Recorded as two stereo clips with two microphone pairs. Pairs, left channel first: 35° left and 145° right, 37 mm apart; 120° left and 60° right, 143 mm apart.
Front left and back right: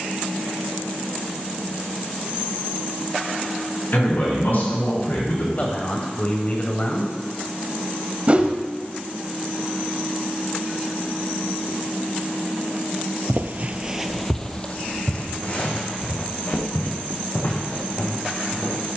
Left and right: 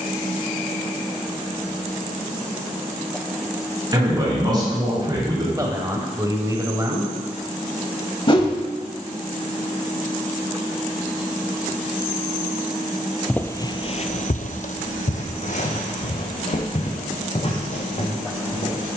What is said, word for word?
Everybody must cooperate with the... Well, then, will you leave it alone?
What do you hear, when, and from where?
3.9 s a man speaking: straight ahead, 4.5 m
5.6 s a man speaking: 5° right, 1.5 m
8.3 s a whoosh: 170° left, 0.9 m
13.3 s footsteps: 160° right, 0.6 m; by 18.9 s 75° left, 3.5 m